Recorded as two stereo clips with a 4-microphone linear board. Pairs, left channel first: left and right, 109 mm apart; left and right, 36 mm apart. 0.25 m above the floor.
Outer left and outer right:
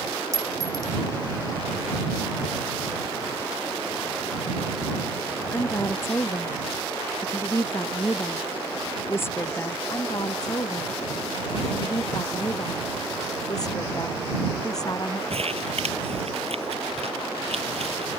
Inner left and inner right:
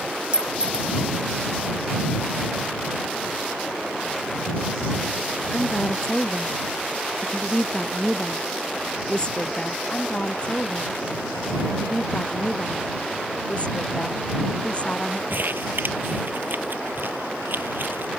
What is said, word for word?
I'm Donna Clover. I believe that nobody, whispered Beth. I'm Donna Clover. I believe that nobody, whispered Beth, who sat on her.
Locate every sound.
0.3 s a clink: 30° right (ahead or behind)
5.5 s a woman speaking: 25° left (ahead or behind)
9.9 s a woman speaking: 35° left (ahead or behind)
15.3 s crumpling: 70° right (ahead or behind)